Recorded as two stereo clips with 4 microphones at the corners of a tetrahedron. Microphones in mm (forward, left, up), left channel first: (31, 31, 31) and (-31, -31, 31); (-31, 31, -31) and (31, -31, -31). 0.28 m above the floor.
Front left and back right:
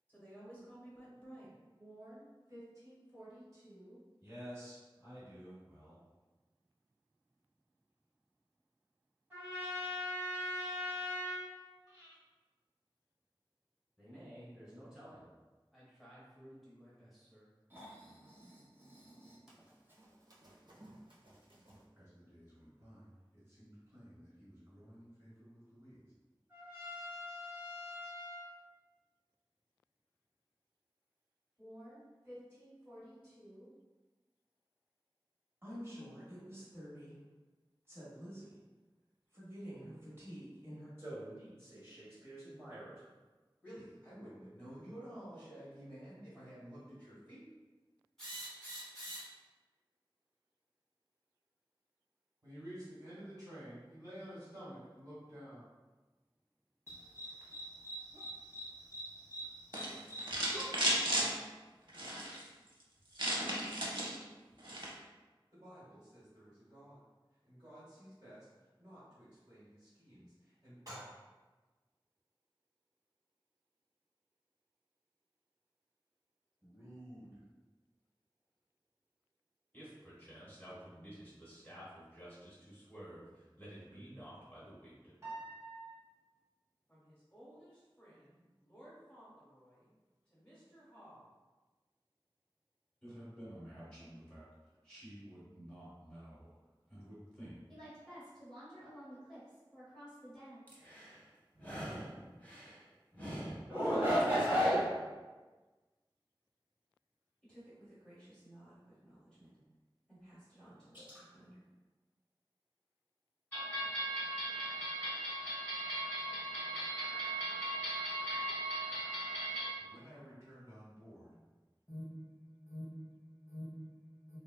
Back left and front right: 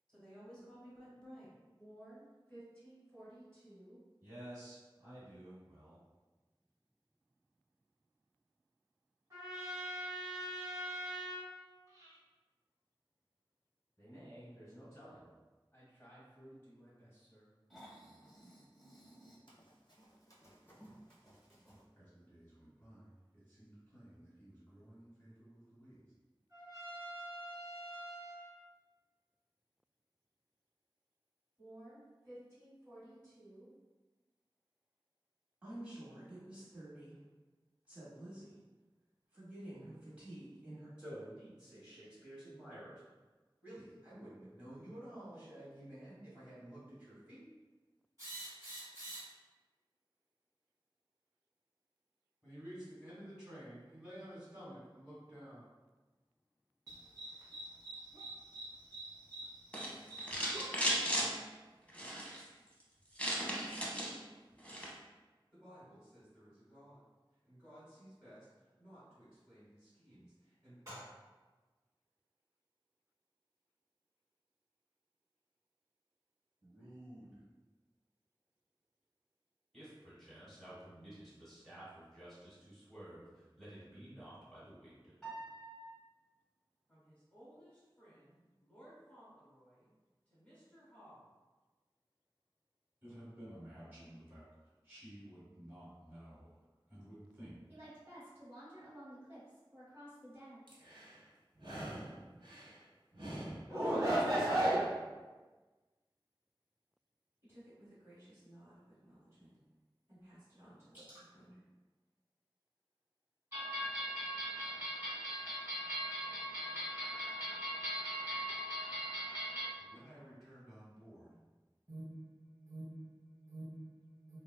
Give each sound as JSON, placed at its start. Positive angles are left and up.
{"t": 0.1, "sound": "a woman speaking", "azimuth_deg": 75, "distance_m": 1.1}
{"t": 1.8, "sound": "a woman speaking", "azimuth_deg": -150, "distance_m": 1.8}
{"t": 4.2, "sound": "a man speaking", "azimuth_deg": -85, "distance_m": 1.9}
{"t": 9.3, "sound": "a trumpet", "azimuth_deg": -75, "distance_m": 1.9}
{"t": 11.9, "sound": "breathing", "azimuth_deg": -65, "distance_m": 1.6}
{"t": 14.0, "sound": "a man speaking", "azimuth_deg": 140, "distance_m": 1.3}
{"t": 15.7, "sound": "a man speaking", "azimuth_deg": 135, "distance_m": 0.9}
{"t": 17.7, "sound": "snoring", "azimuth_deg": -130, "distance_m": 0.7}
{"t": 19.5, "sound": "running footsteps", "azimuth_deg": 140, "distance_m": 0.6}
{"t": 21.9, "sound": "a man speaking", "azimuth_deg": -155, "distance_m": 1.7}
{"t": 26.5, "sound": "a trumpet", "azimuth_deg": -70, "distance_m": 1.9}
{"t": 31.6, "sound": "a woman speaking", "azimuth_deg": -75, "distance_m": 1.7}
{"t": 35.6, "sound": "a woman speaking", "azimuth_deg": -105, "distance_m": 1.3}
{"t": 41.0, "sound": "a man speaking", "azimuth_deg": -115, "distance_m": 1.6}
{"t": 43.6, "sound": "a man speaking", "azimuth_deg": -5, "distance_m": 1.7}
{"t": 48.2, "sound": "a drill", "azimuth_deg": -35, "distance_m": 1.7}
{"t": 52.4, "sound": "a man speaking", "azimuth_deg": -125, "distance_m": 1.8}
{"t": 56.9, "sound": "a dog barking", "azimuth_deg": -80, "distance_m": 0.6}
{"t": 59.7, "sound": "a rattle", "azimuth_deg": -150, "distance_m": 0.5}
{"t": 65.5, "sound": "a woman speaking", "azimuth_deg": -125, "distance_m": 1.6}
{"t": 70.9, "sound": "dishes clattering", "azimuth_deg": -90, "distance_m": 1.3}
{"t": 76.6, "sound": "a man speaking", "azimuth_deg": -110, "distance_m": 1.0}
{"t": 79.7, "sound": "a man speaking", "azimuth_deg": 55, "distance_m": 1.1}
{"t": 85.2, "sound": "a piano", "azimuth_deg": -150, "distance_m": 1.6}
{"t": 86.9, "sound": "a woman speaking", "azimuth_deg": 95, "distance_m": 1.0}
{"t": 93.0, "sound": "a man speaking", "azimuth_deg": -25, "distance_m": 1.3}
{"t": 97.7, "sound": "a woman speaking", "azimuth_deg": -30, "distance_m": 1.0}
{"t": 100.7, "sound": "breathing", "azimuth_deg": -25, "distance_m": 1.0}
{"t": 103.7, "sound": "a shout", "azimuth_deg": -80, "distance_m": 1.2}
{"t": 107.4, "sound": "a woman speaking", "azimuth_deg": -35, "distance_m": 1.5}
{"t": 110.9, "sound": "dripping", "azimuth_deg": -90, "distance_m": 1.5}
{"t": 113.5, "sound": "a bell", "azimuth_deg": -5, "distance_m": 1.9}
{"t": 119.8, "sound": "a man speaking", "azimuth_deg": -135, "distance_m": 1.4}
{"t": 121.9, "sound": "an alarm", "azimuth_deg": -10, "distance_m": 1.3}